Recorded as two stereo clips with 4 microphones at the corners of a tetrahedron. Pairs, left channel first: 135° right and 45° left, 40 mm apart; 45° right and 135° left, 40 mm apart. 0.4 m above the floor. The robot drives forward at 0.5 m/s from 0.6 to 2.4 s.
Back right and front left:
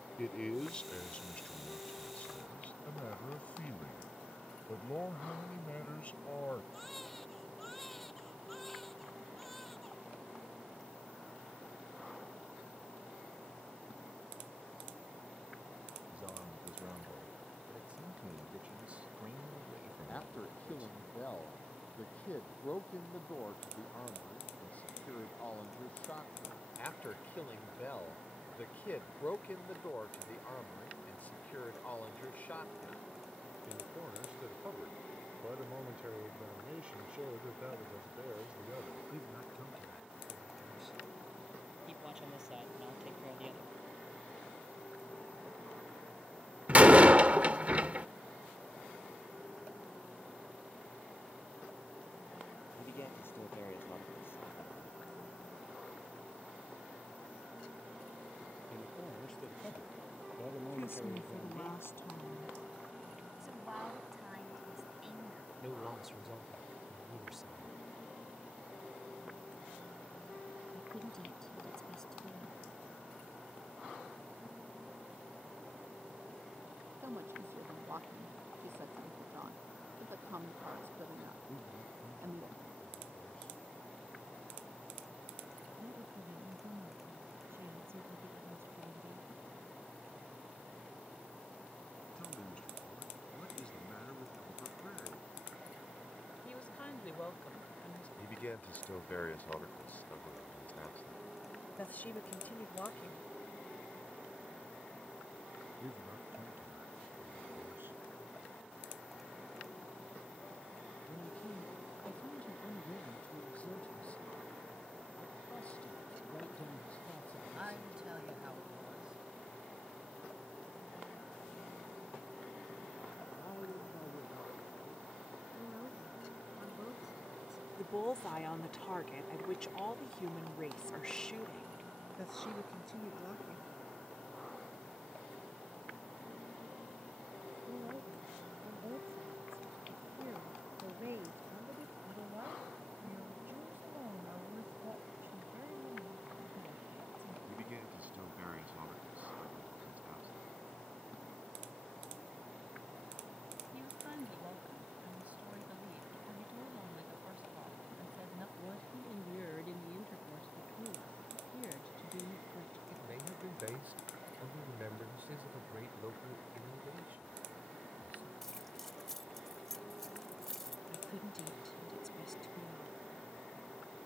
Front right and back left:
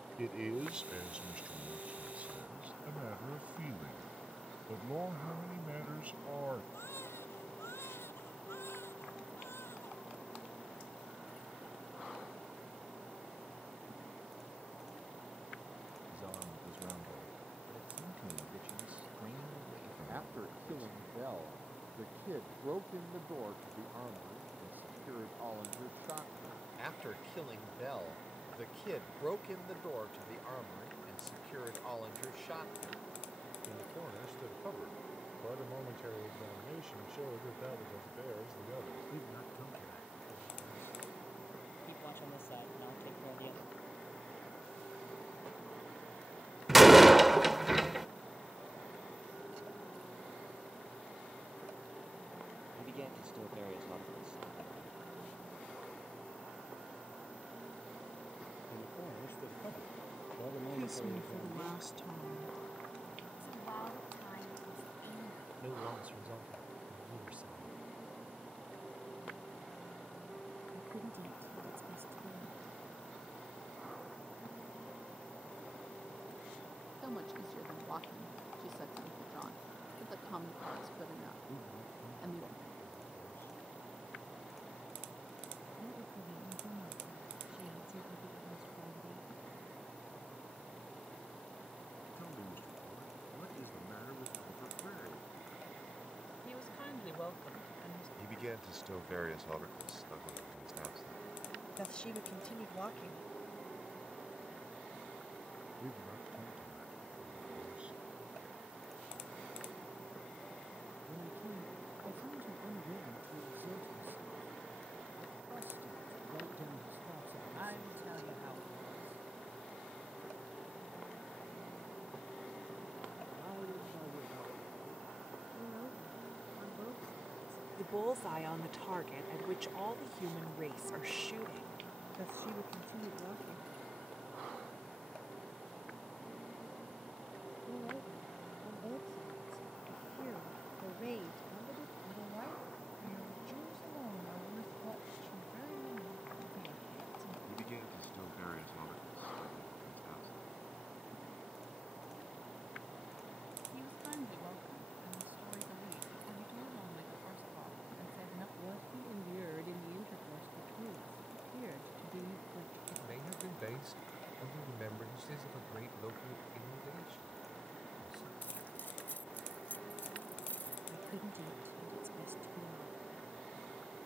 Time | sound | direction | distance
0.2 | a man speaking | straight behind | ?
6.7 | a baby crying | 50° right | ?
16.1 | a man speaking | 95° left | ?
20.1 | a man speaking | 175° left | ?
26.8 | a man speaking | 130° right | ?
33.7 | a man speaking | 75° left | ?
39.1 | a man speaking | 40° right | ?
41.9 | a man speaking | 30° right | ?
46.7 | a door slam | 55° left | ?
52.8 | a man speaking | 155° right | ?
58.7 | a man speaking | 60° right | ?
60.7 | a woman speaking | 140° right | ?
63.4 | a woman speaking | 35° right | ?
65.6 | a man speaking | 125° left | ?
70.7 | a woman speaking | 155° left | ?
77.0 | a woman speaking | 45° left | ?
81.5 | a man speaking | 70° right | ?
85.8 | a woman speaking | 65° left | ?
92.2 | a man speaking | 70° right | ?
96.5 | a woman speaking | 95° right | ?
98.2 | a man speaking | 150° right | ?
101.8 | a woman speaking | 105° right | ?
105.8 | a man speaking | 75° left | ?
111.1 | a man speaking | 170° left | ?
117.5 | a man speaking | 110° left | ?
123.4 | a man speaking | 170° right | ?
125.5 | a woman speaking | 125° left | ?
127.8 | a woman speaking | 155° right | ?
132.2 | a woman speaking | 145° left | ?
137.7 | a woman speaking | 35° left | ?
142.0 | a woman speaking | 40° left | ?
147.5 | a man speaking | straight ahead | ?
153.7 | a woman speaking | 95° left | ?
158.6 | a woman speaking | 165° left | ?
162.9 | a man speaking | 65° left | ?
168.4 | keys jangling | 55° right | ?
170.9 | a woman speaking | 150° left | ?